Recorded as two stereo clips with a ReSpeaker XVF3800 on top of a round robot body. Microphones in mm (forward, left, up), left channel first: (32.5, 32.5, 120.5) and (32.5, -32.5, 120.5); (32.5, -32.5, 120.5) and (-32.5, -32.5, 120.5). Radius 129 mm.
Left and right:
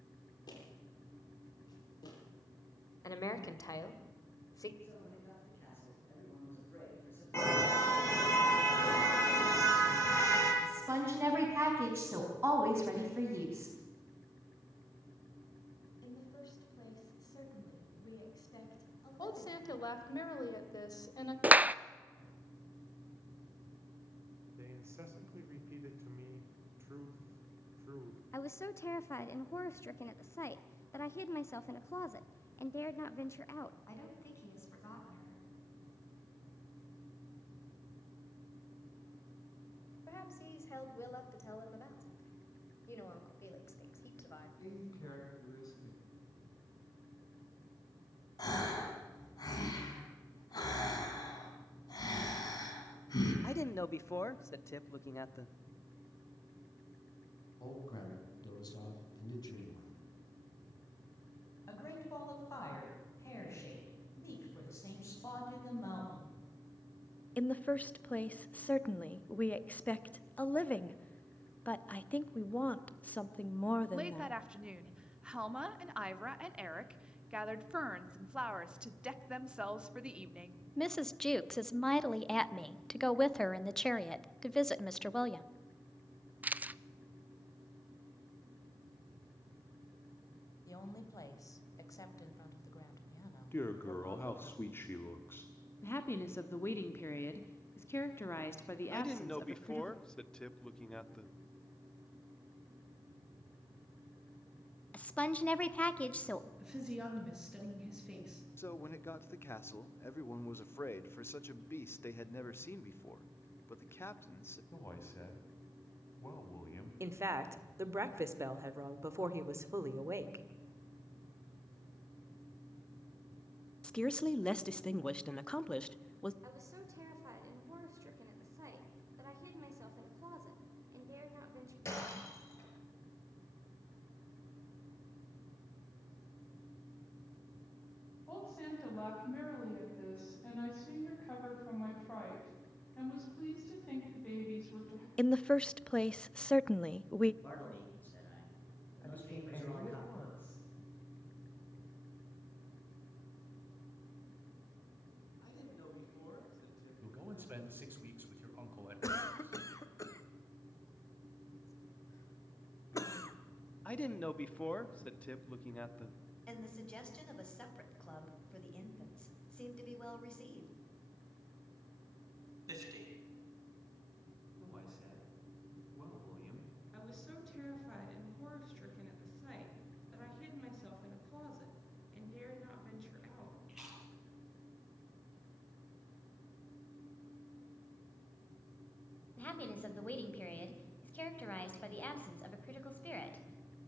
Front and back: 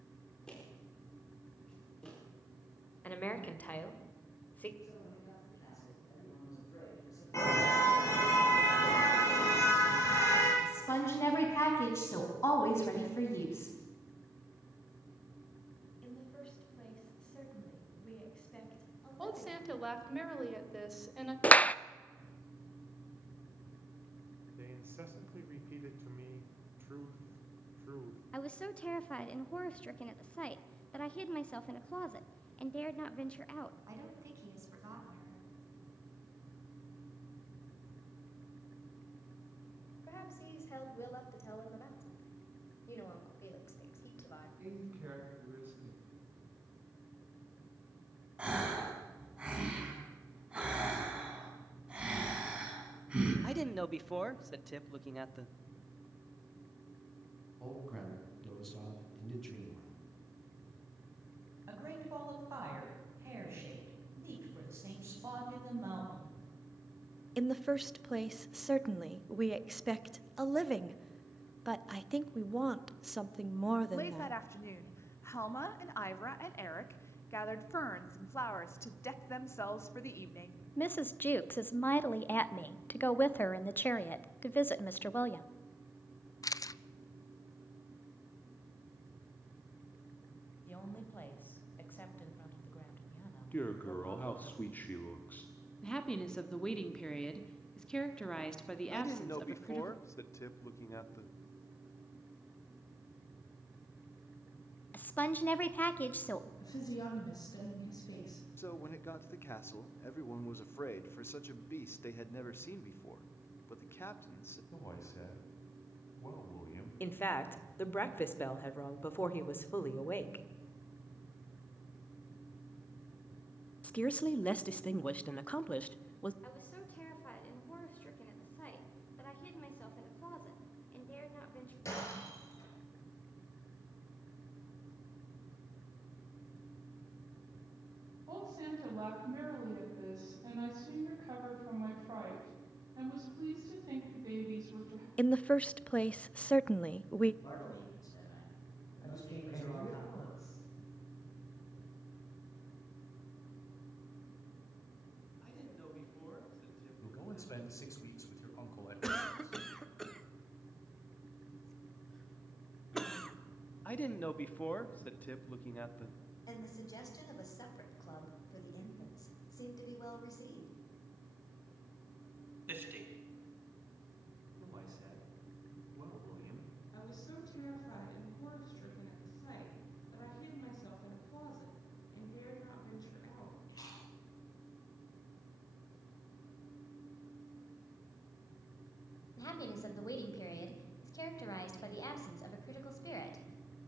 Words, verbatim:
An American Tail. Six. Sponge in every package, so always ready for use. In the first place, certainly, we expect a Old Santa laughed merrily at this, and a They incessantly repeated to me, truth, truth. I was so terrified and horror-stricken at the sight that I hid myself in a closet and dared not venture out. I don't think he has forgotten her. Perhaps he's held Will up to tell him about it. You know Uncle Felix thinks heaps of it. Uncharacteristic. I didn't know before, said Tip, looking at the... Old Granny dozed off into dreamland. A great ball of fire, pear-shaped, leaped for the same spot in the mountain. In the first place, certainly, we expect a living, but I think we want something more than Late that. Late that afternoon, Helma and Ivra and Eric gathered ferns and flowers to deck themselves for the evening. Missus Jukes is mightily at me to go with her in the chariot to visit Mister William. The only place, except in front of the grand piano. Dear girl, how sweet she looks. The happiness of the waiting period is characterized by the I absence didn't know of before, said Tip, looking at the... A sponge in every package, so... A physiognomist studying his face. So when it got to the castle, everyone was afraid, for such a beast they had never seen before. But the captain said... Oh, I said. Well, William. In fact, the breakfast bell had rung before he was fully awake. Scarcely less distinguished and accomplished was... I was so terrified and horror-stricken at the sight that I hid myself in a closet and dared not venture... Old Santa laughed merrily at this, and I soon recovered from my fright, and was pleased to think the babies were... In the first place, certainly, we... Bartleby, said I. Those papers are all copied. I didn't know before, said Tip. You'll go and spend six weeks with your uncle at... I didn't know before, said Tip, looking at the... And the suggestion of a separate club for the infants seemed to be well received. Fifty. Oh, I said. Well, William. I was so terrified and horror-stricken at the sight that I hid myself in a closet and dared not venture out. The happiness of the waiting period is characterized by the absence of a critical spirit.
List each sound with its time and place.
0.5 s footsteps: 75° left, 9 m
3.0 s a woman speaking: 65° left, 2 m
4.8 s a man speaking: 35° left, 8.5 m
7.3 s a car horn: 40° left, 8 m
10.6 s a woman speaking: 30° right, 4.5 m
16.0 s a woman speaking: 75° left, 5.5 m
19.2 s a woman speaking: 95° left, 2.5 m
21.4 s a clap: 45° right, 0.7 m
24.6 s a man speaking: 130° right, 2.5 m
28.3 s a woman speaking: 65° left, 0.9 m
33.9 s a woman speaking: 140° left, 4.5 m
40.1 s a woman speaking: 45° left, 4 m
44.6 s a man speaking: 120° left, 7 m
48.4 s a gasp: 105° left, 4.5 m
53.4 s a man speaking: 90° left, 0.9 m
57.6 s a man speaking: 85° left, 5.5 m
61.7 s a man speaking: 135° left, 5 m
67.4 s a woman speaking: 100° left, 1.1 m
73.9 s a woman speaking: 20° right, 1.7 m
80.8 s a woman speaking: 15° left, 1.0 m
86.4 s a camera shutter: 25° right, 0.5 m
90.7 s a woman speaking: 60° left, 2.5 m
93.5 s a man speaking: 50° left, 1.7 m
95.8 s a woman speaking: 75° left, 1.6 m
98.9 s a man speaking: 15° left, 1.3 m
104.9 s a woman speaking: 35° left, 1.5 m
106.6 s a woman speaking: 5° right, 8.5 m
108.6 s a man speaking: 45° left, 1.3 m
114.7 s a man speaking: 40° left, 3.5 m
117.0 s a woman speaking: 50° right, 2.0 m
123.8 s a woman speaking: 35° left, 1.1 m
126.4 s a woman speaking: 60° right, 3 m
131.8 s breaking glass: 45° left, 6 m
138.3 s a woman speaking: 155° left, 4.5 m
145.2 s a woman speaking: 35° left, 0.7 m
147.4 s a man speaking: 25° left, 9.5 m
149.0 s a woman speaking: 30° left, 4 m
155.4 s a man speaking: 80° left, 6 m
157.0 s a man speaking: 35° right, 4 m
159.0 s a cough: 80° left, 1.8 m
163.8 s a man speaking: 40° left, 1.6 m
166.5 s a woman speaking: 15° left, 4.5 m
172.7 s a man speaking: 125° right, 5.5 m
174.6 s a man speaking: 175° right, 7 m
176.9 s a woman speaking: 5° left, 7.5 m
183.7 s chewing: 5° right, 6.5 m
189.4 s a woman speaking: 25° left, 3.5 m